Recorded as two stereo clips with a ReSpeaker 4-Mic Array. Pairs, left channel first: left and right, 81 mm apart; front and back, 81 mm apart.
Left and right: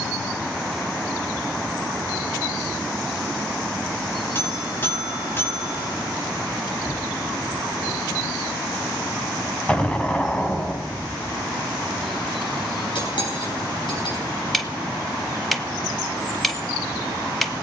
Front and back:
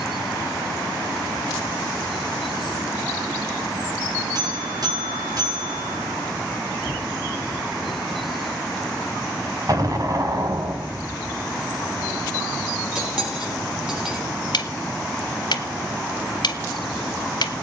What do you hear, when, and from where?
4.3 s a buzzer: 150° left, 3 m
6.8 s a cupboard door: 155° right, 8 m
9.7 s an explosion: 165° left, 1.4 m
12.9 s cutlery clinking: 100° left, 4 m
14.5 s ticking: 5° left, 0.8 m